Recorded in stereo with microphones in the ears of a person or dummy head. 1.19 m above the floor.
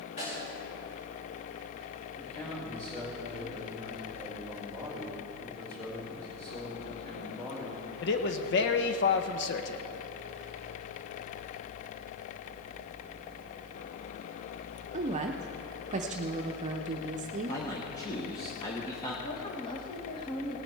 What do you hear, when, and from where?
0.2 s a snare drum: 45° left (ahead or behind), 4.5 m
2.1 s a man speaking: 10° left (ahead or behind), 3.5 m
8.0 s a man speaking: 60° left (ahead or behind), 1.0 m
14.9 s a woman speaking: 35° right (ahead or behind), 0.7 m
17.5 s a man speaking: 20° left (ahead or behind), 1.1 m
19.2 s a woman speaking: 25° left (ahead or behind), 1.5 m